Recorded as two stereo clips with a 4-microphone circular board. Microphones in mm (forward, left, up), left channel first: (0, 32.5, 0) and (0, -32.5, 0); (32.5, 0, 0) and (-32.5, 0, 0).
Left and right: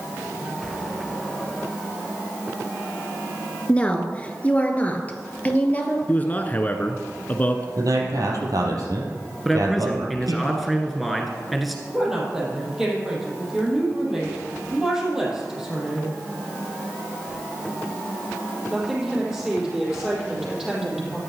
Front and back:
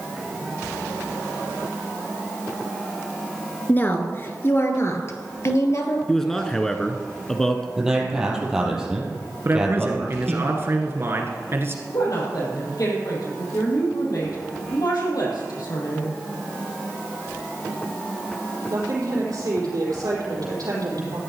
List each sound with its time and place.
3.7 s a woman speaking: 35° left, 1.3 m; by 6.0 s 30° left, 2 m
6.1 s a man speaking: 75° left, 1.1 m
7.8 s a man speaking: 95° right, 3.5 m
9.4 s a man speaking: straight behind, 1.8 m
11.9 s a woman speaking: 10° right, 5 m
18.7 s a woman speaking: 170° right, 5 m